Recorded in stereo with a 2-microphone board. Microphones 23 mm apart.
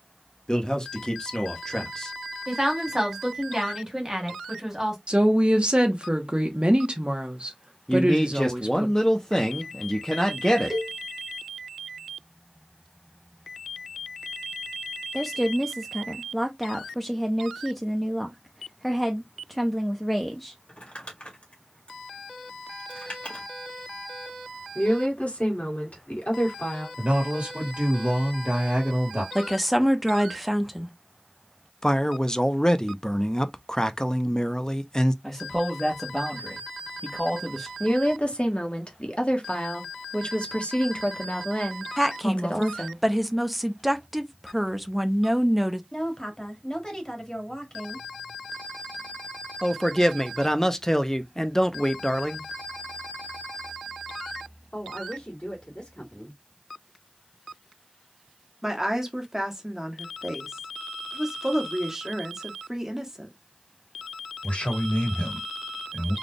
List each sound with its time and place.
0.5 s a man speaking: 30° left (ahead or behind), 1.1 m
2.5 s a woman speaking: 20° right (ahead or behind), 1.7 m
5.1 s a woman speaking: 45° right (ahead or behind), 1.0 m
7.9 s a man speaking: 30° left (ahead or behind), 0.7 m
10.7 s a cowbell: 10° right (ahead or behind), 0.8 m
15.1 s a woman speaking: 5° left (ahead or behind), 0.6 m
20.7 s crumpling: 50° left (ahead or behind), 1.8 m
24.8 s a woman speaking: 70° left (ahead or behind), 1.9 m
27.0 s a man speaking: 55° right (ahead or behind), 1.6 m
29.4 s a woman speaking: centre (ahead or behind), 0.8 m
31.8 s a man speaking: 25° left (ahead or behind), 0.5 m
35.2 s a man speaking: 15° left (ahead or behind), 1.0 m
37.8 s a woman speaking: 50° left (ahead or behind), 1.2 m
42.0 s a woman speaking: 5° right (ahead or behind), 0.5 m
45.9 s a woman speaking: 25° left (ahead or behind), 1.7 m
49.6 s a man speaking: 15° left (ahead or behind), 0.5 m
54.7 s a man speaking: 55° left (ahead or behind), 2 m
58.6 s a woman speaking: 15° right (ahead or behind), 1.3 m
64.4 s a man speaking: 65° left (ahead or behind), 2 m